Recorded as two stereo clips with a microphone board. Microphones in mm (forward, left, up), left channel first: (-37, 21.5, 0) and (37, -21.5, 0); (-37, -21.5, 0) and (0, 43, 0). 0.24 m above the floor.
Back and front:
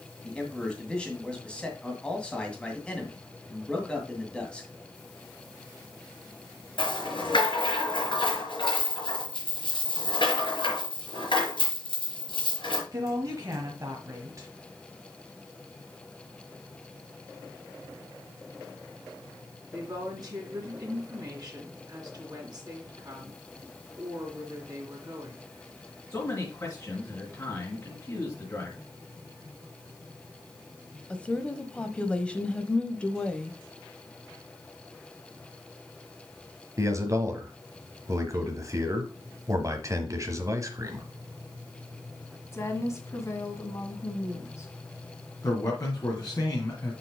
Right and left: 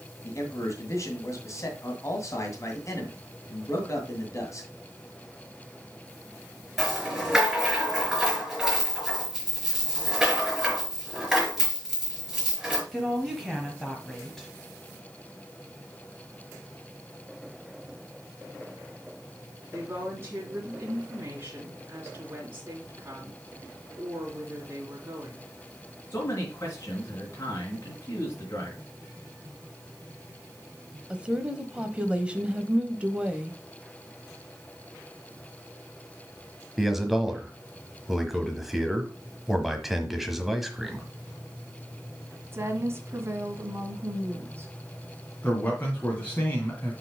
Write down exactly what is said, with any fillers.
The Emperor's division was beset on all sides by the enemy and broke up in the dusk. Get all you can at that rate. They volunteered little information as to whence they had come or whither they were going. So many questions at a time confused the driver. A third of the population had moved away. He has a dollar. Will he go to the theater or buy ten dishes of ice cream? Sadness prevailed among her mules. Their weapons were the same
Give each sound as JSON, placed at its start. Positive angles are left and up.
{"t": 0.2, "sound": "a man speaking", "azimuth_deg": -135, "distance_m": 2.0}
{"t": 6.8, "sound": "a rattle", "azimuth_deg": 145, "distance_m": 4.5}
{"t": 12.9, "sound": "a woman speaking", "azimuth_deg": -40, "distance_m": 1.5}
{"t": 19.7, "sound": "a woman speaking", "azimuth_deg": 10, "distance_m": 2.5}
{"t": 26.1, "sound": "a man speaking", "azimuth_deg": -165, "distance_m": 3.0}
{"t": 31.1, "sound": "a woman speaking", "azimuth_deg": 100, "distance_m": 0.9}
{"t": 36.8, "sound": "a man speaking", "azimuth_deg": -25, "distance_m": 1.2}
{"t": 42.5, "sound": "a woman speaking", "azimuth_deg": 105, "distance_m": 1.7}
{"t": 45.4, "sound": "a man speaking", "azimuth_deg": 180, "distance_m": 2.5}